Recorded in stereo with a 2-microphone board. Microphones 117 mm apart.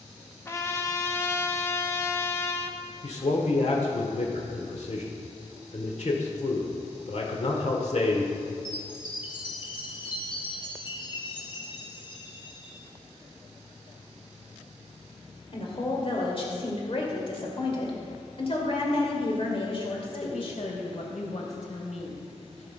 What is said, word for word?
He swung the axe with vigor and precision, and the chips flew, but I could not help saying, And the whole village seemed greatly disappointed until Granddaddy Beaver made a short speech. I show you what you want to tell me.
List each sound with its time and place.
0.5 s a trumpet: 20° left (ahead or behind), 1.0 m
3.0 s a man speaking: 65° left (ahead or behind), 1.5 m
8.7 s a chime: 40° left (ahead or behind), 1.3 m
15.5 s a woman speaking: 50° left (ahead or behind), 2.5 m
20.1 s a woman speaking: 70° left (ahead or behind), 2.5 m